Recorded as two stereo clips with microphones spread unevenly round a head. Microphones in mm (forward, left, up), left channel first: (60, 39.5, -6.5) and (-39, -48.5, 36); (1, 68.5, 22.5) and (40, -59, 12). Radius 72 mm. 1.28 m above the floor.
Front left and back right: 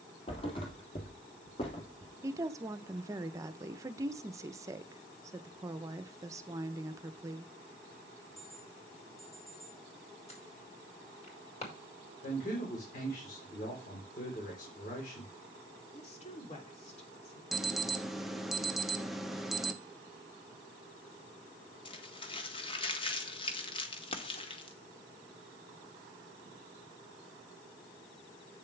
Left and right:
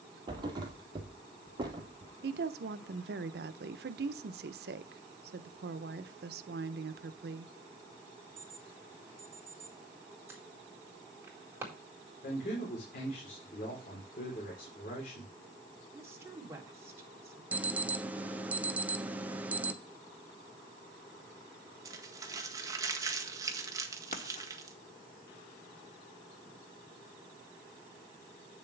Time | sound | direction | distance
0.3 | a thud | 15° right | 2.5 m
2.2 | a woman speaking | 70° right | 0.7 m
8.4 | an alarm | straight ahead | 4 m
12.2 | a man speaking | 80° left | 4 m
15.9 | a woman speaking | straight ahead | 3 m
17.5 | an alarm | 15° right | 0.9 m
21.9 | crumpling | 10° right | 1.7 m
24.1 | writing | 100° left | 1.3 m